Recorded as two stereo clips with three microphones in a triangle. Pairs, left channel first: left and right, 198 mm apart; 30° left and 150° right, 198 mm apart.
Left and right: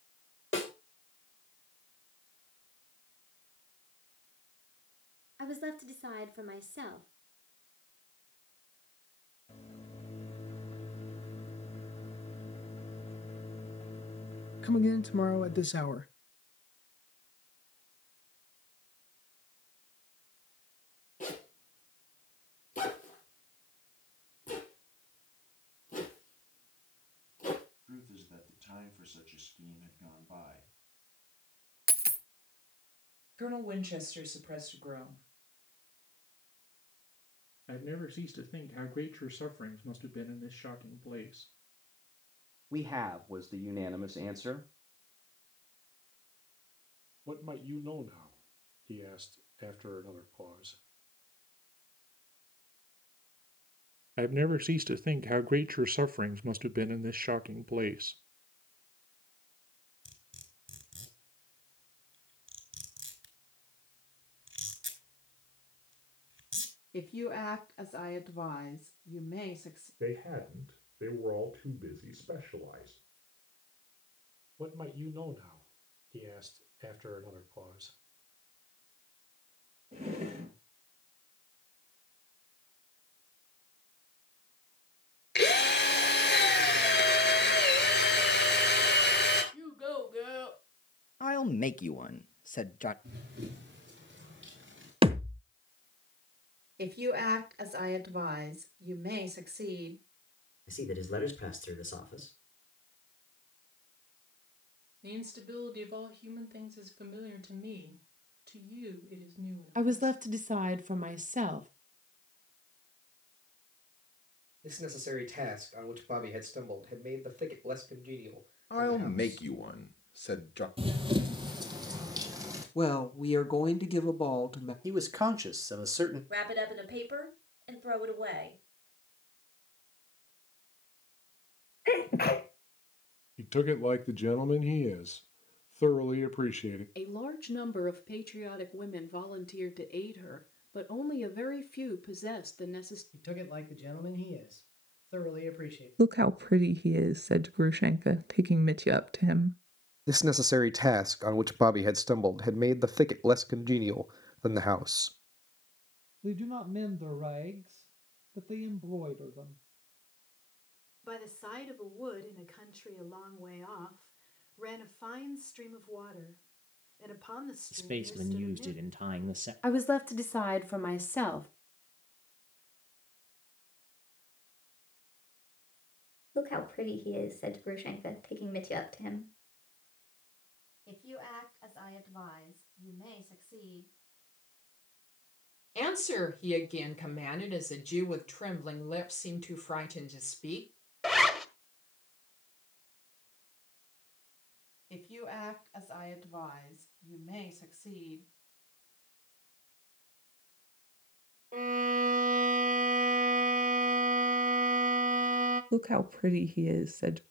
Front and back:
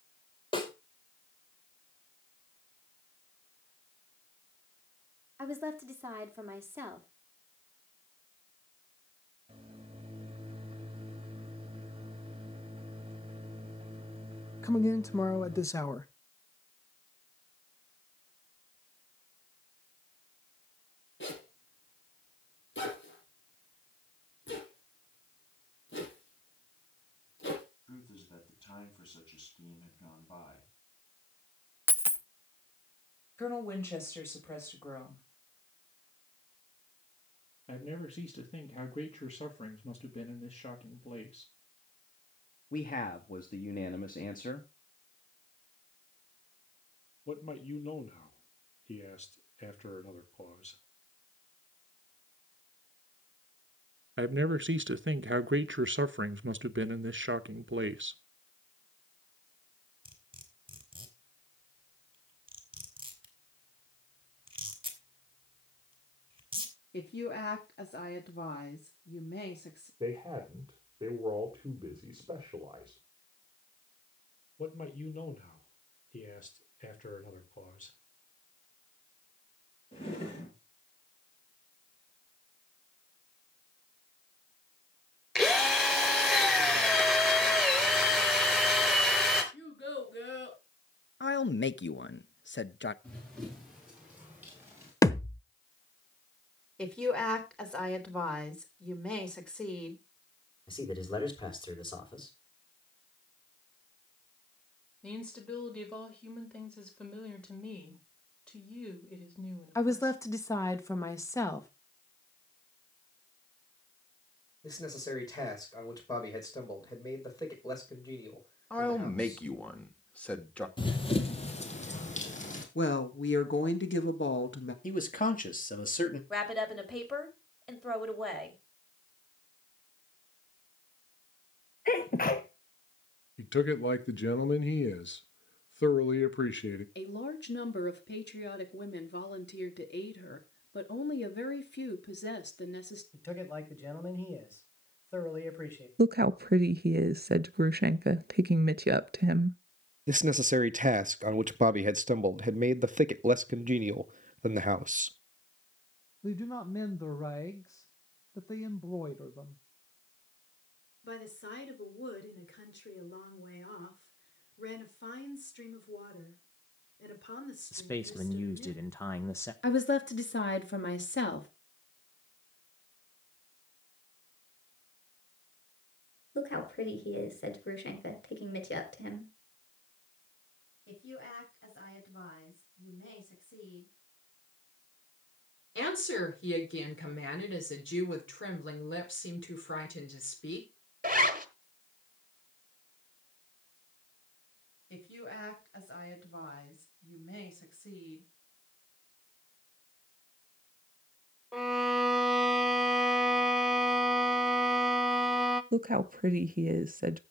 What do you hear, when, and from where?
0.5 s a snare drum: 95° left, 3 m
5.4 s a woman speaking: 70° right, 3 m
9.5 s a microwave: 150° left, 1.2 m
14.6 s a man speaking: 105° left, 0.8 m
21.2 s a zipper: 45° left, 5.5 m
27.9 s a man speaking: 35° right, 9.5 m
31.9 s a dropped coin: 70° right, 0.6 m
33.4 s a woman speaking: 50° right, 6.5 m
37.7 s a man speaking: 85° left, 2 m
42.7 s a man speaking: 20° right, 1.4 m
47.3 s a man speaking: 25° right, 2.5 m
54.2 s a man speaking: 135° right, 0.8 m
60.0 s cutlery clinking: 85° right, 3 m
66.9 s a woman speaking: 60° left, 1.6 m
70.0 s a man speaking: 85° right, 2.5 m
74.6 s a man speaking: 20° right, 3.5 m
79.9 s a drawer: 30° right, 8 m
85.3 s a drill: 120° left, 4 m
89.5 s a child speaking: 5° left, 4.5 m
91.2 s a man speaking: 45° left, 0.7 m
93.0 s running footsteps: 55° right, 7 m; by 94.9 s 75° right, 7 m
95.0 s a thud: 40° right, 1.1 m
96.8 s a woman speaking: 55° right, 3.5 m
100.7 s a man speaking: 95° left, 5 m
105.0 s a woman speaking: 55° right, 5.5 m
109.8 s a woman speaking: 45° right, 1.7 m
114.6 s a man speaking: 40° right, 5.5 m
118.7 s a man speaking: 110° left, 2 m
120.8 s running footsteps: 35° right, 2.0 m; by 122.7 s 15° right, 3 m
122.8 s a woman speaking: 30° left, 1.6 m
124.8 s a man speaking: 15° right, 2 m
126.3 s a woman speaking: 60° right, 4.5 m
131.8 s a sneeze: 65° left, 0.7 m
133.4 s a man speaking: 40° left, 1.3 m
136.9 s a woman speaking: 55° left, 2.5 m
143.1 s a man speaking: 105° left, 4.5 m
146.0 s a woman speaking: 115° right, 0.5 m
150.1 s a man speaking: 150° right, 0.7 m
156.2 s a man speaking: 45° right, 1.2 m
161.0 s a woman speaking: 5° left, 3.5 m
167.7 s a man speaking: 45° right, 1.0 m
169.6 s a woman speaking: 10° left, 2.5 m
176.3 s a woman speaking: 50° left, 4 m
180.9 s a woman speaking: 25° left, 5 m
185.8 s a woman speaking: 35° left, 4 m
191.0 s a zipper: straight behind, 1.1 m
194.9 s a woman speaking: 35° left, 5.5 m
201.5 s a violin: 60° right, 1.1 m
205.7 s a woman speaking: 120° right, 0.7 m